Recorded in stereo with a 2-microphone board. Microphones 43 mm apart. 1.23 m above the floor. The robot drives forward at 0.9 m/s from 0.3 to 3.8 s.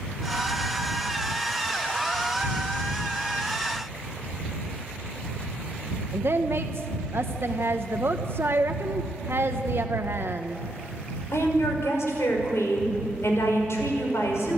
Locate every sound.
6.1 s a woman speaking: 60° right (ahead or behind), 0.8 m
11.3 s a woman speaking: 85° left, 5.5 m